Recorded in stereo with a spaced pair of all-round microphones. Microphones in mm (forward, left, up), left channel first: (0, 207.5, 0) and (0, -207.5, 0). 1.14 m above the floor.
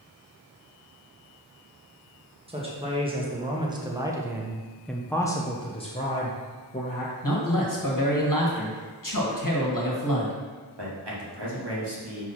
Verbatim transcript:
Such plays as the Romans delighted in, impossible to describe, were at not less barbarian laughter, choked Harold like a flood. But at the present rate of speed,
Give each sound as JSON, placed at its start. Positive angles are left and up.
{"t": 2.5, "sound": "a man speaking", "side_deg": -15, "distance_m": 1.6}
{"t": 7.2, "sound": "a man speaking", "side_deg": 50, "distance_m": 1.5}
{"t": 10.8, "sound": "a man speaking", "side_deg": -75, "distance_m": 1.7}